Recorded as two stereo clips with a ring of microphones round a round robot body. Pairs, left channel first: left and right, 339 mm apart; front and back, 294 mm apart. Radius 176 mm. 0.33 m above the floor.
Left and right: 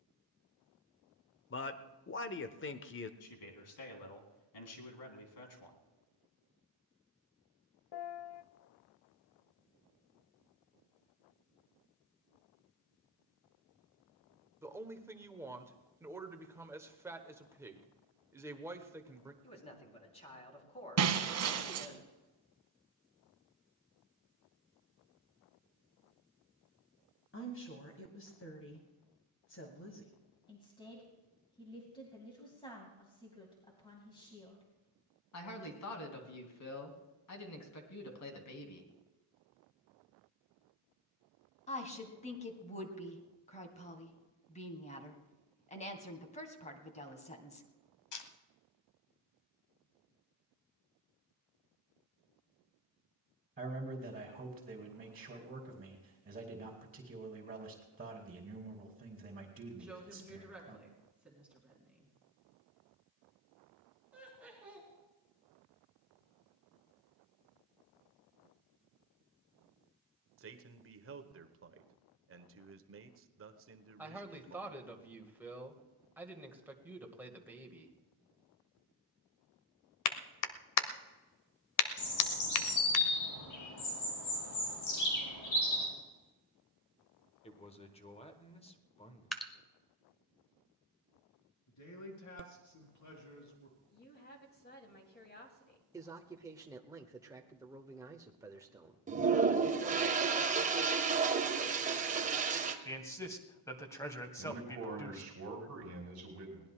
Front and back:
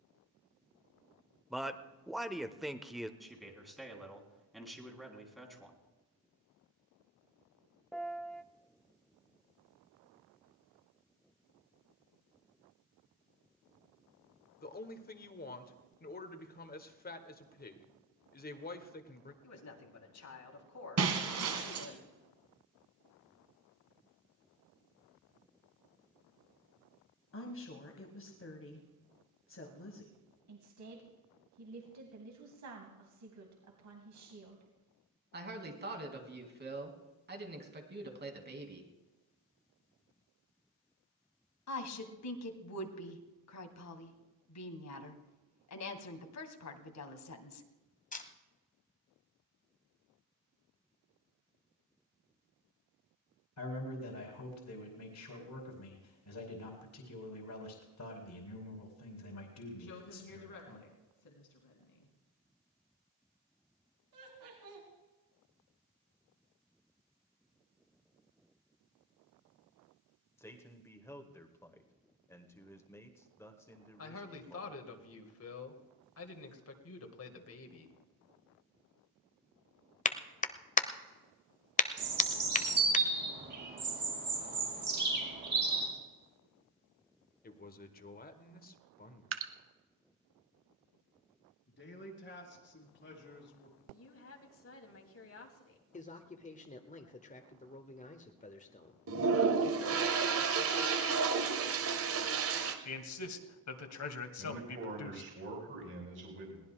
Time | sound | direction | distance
1.5 | a man speaking | 90° left | 1.0 m
3.2 | a man speaking | 90° left | 4 m
7.9 | a piano | 90° left | 0.7 m
14.6 | a man speaking | 15° right | 1.4 m
19.4 | a man speaking | 20° left | 3.5 m
21.0 | breaking glass | 135° right | 1.7 m
27.3 | a woman speaking | 40° left | 2 m
30.5 | a woman speaking | 165° left | 2.5 m
35.3 | a man speaking | 125° left | 3 m
41.7 | a woman speaking | 20° left | 2.5 m
48.1 | a camera shutter | 60° left | 1.7 m
53.6 | a man speaking | 25° right | 2.5 m
59.8 | a woman speaking | 5° right | 3 m
64.1 | laughter | 175° right | 5 m
70.4 | a man speaking | 75° right | 1.4 m
74.0 | a man speaking | 5° right | 2 m
80.0 | a clap | 60° left | 1.1 m
82.0 | a bird | 125° left | 6.5 m
87.4 | a man speaking | 30° left | 1.5 m
89.3 | dripping | straight behind | 1.3 m
91.7 | a man speaking | 50° left | 5 m
93.9 | a woman speaking | 30° left | 3 m
95.9 | a man speaking | 20° right | 1.1 m
99.1 | a toilet flushing | 155° right | 1.3 m
102.8 | a man speaking | 10° left | 2 m
104.4 | a man speaking | 130° right | 3 m